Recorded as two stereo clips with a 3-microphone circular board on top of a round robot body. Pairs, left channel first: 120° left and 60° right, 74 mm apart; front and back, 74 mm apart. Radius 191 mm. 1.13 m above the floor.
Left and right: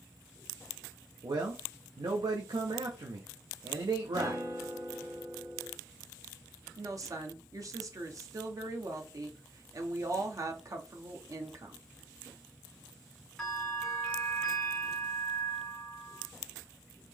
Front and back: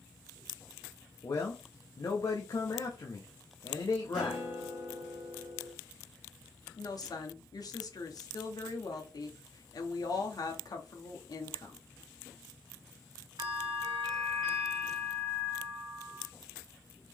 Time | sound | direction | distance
1.2 | a man speaking | 40° right | 0.9 m
4.1 | a guitar | 95° right | 0.7 m
6.8 | a woman speaking | 25° right | 1.0 m
13.4 | a bell | 155° right | 1.2 m